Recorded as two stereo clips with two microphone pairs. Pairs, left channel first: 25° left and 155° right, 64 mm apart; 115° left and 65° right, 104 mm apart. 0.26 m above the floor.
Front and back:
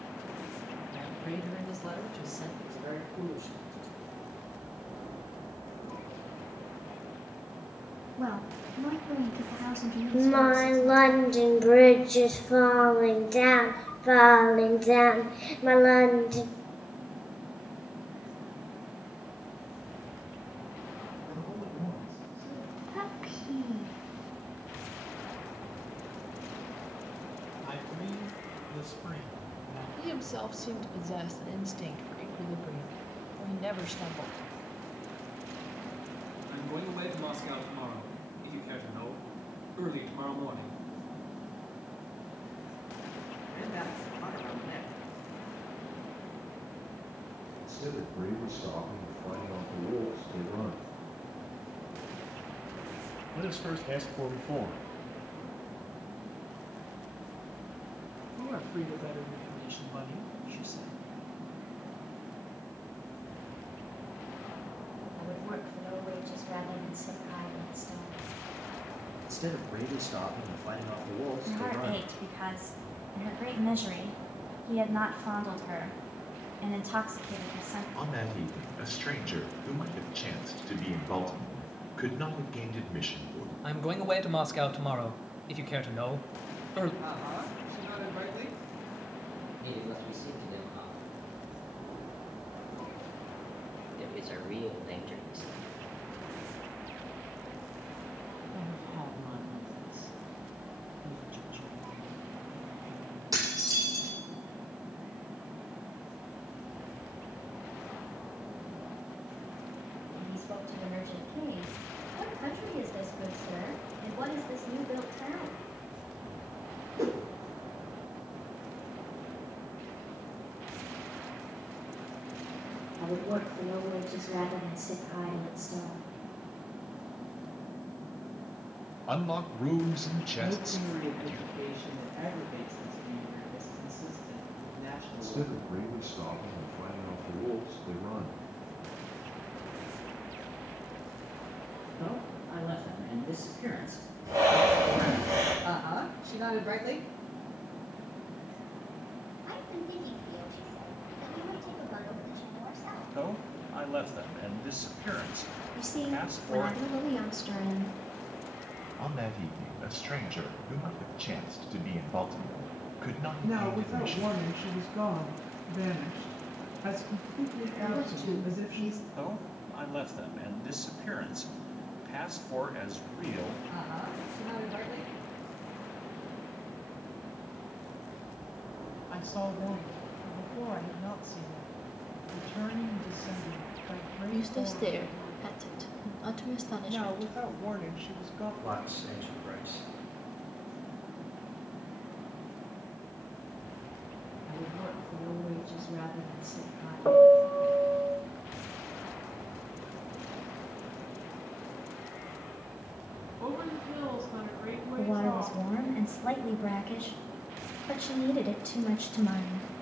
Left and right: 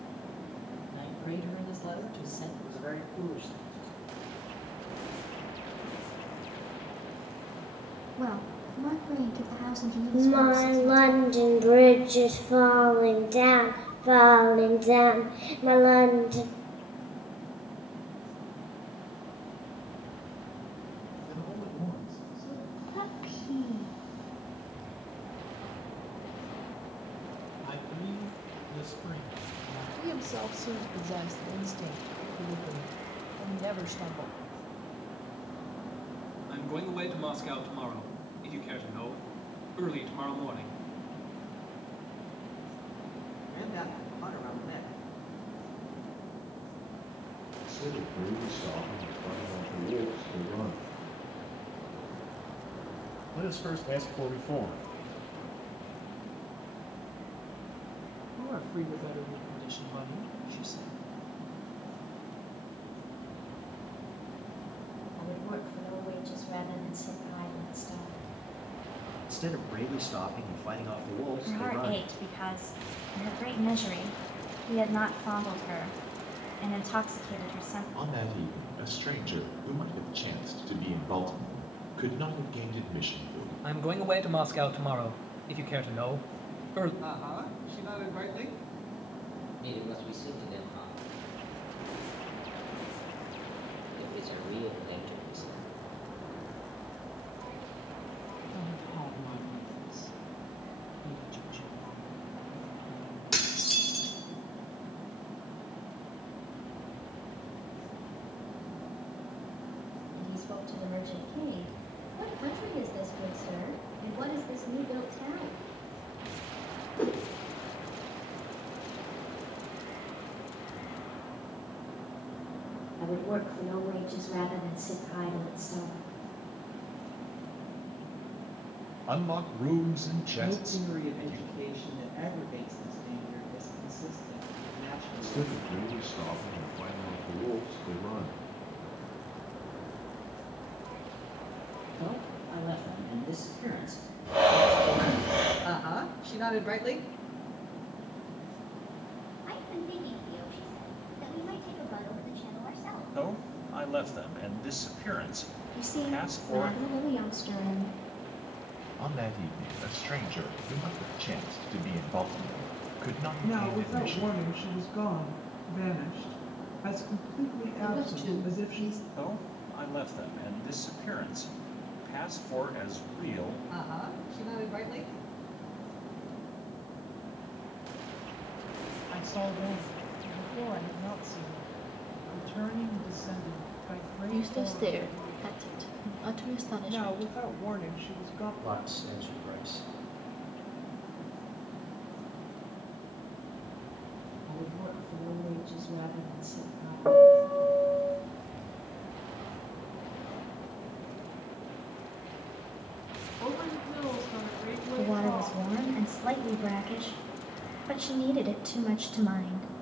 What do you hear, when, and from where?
0.8 s a man speaking: 105° left, 5 m; by 2.5 s 125° left, 3 m
2.6 s a man speaking: 165° right, 7 m
8.2 s a woman speaking: 110° right, 3 m
10.1 s singing: 55° right, 1.5 m
21.3 s a man speaking: 160° left, 3.5 m
22.8 s a child speaking: 130° left, 1.0 m
27.6 s a man speaking: 110° left, 6 m
30.0 s a woman speaking: 50° right, 1.2 m
36.5 s a man speaking: 145° right, 2.5 m
43.4 s a man speaking: 70° left, 3 m
47.6 s a man speaking: 145° right, 6.5 m
53.4 s a man speaking: 150° left, 1.4 m
58.4 s a woman speaking: 100° right, 2.0 m
65.2 s a woman speaking: 150° left, 8 m
69.2 s a man speaking: 140° right, 3 m
71.5 s a woman speaking: 175° right, 1.6 m
78.0 s a man speaking: 55° right, 3.5 m
83.6 s a man speaking: 60° right, 1.1 m
87.0 s a woman speaking: 130° right, 2.5 m
89.6 s a man speaking: 170° left, 10 m
94.0 s a man speaking: 80° right, 4.5 m
98.5 s a woman speaking: 150° left, 1.9 m
103.3 s dishes clattering: 155° right, 7 m
110.1 s a woman speaking: 120° right, 7.5 m
117.0 s a whoosh: 170° right, 3.5 m
123.0 s a woman speaking: 170° right, 4.5 m
129.1 s a man speaking: 45° right, 1.2 m
130.4 s a woman speaking: 120° right, 3 m
135.2 s a man speaking: 170° right, 1.9 m
142.0 s a man speaking: 115° right, 5 m
144.2 s breathing: 145° right, 9.5 m
145.6 s a woman speaking: 160° right, 3 m
149.4 s a woman speaking: 175° right, 5 m
153.2 s a man speaking: 155° right, 1.7 m
155.8 s a woman speaking: 105° left, 3 m
159.0 s a man speaking: 115° right, 1.3 m
163.4 s a woman speaking: 175° left, 2.5 m
167.8 s a woman speaking: 145° right, 7 m
169.2 s a man speaking: 130° left, 2 m
173.7 s a woman speaking: 145° right, 2 m
179.1 s a woman speaking: 60° left, 1.6 m
184.3 s a woman speaking: 15° right, 1.0 m
186.9 s a woman speaking: 140° left, 1.0 m
188.6 s a man speaking: 95° right, 4.5 m
194.5 s a woman speaking: 90° right, 5 m
197.1 s a piano: straight ahead, 1.8 m
203.4 s a woman speaking: 170° left, 2.5 m
205.0 s a woman speaking: 5° left, 1.4 m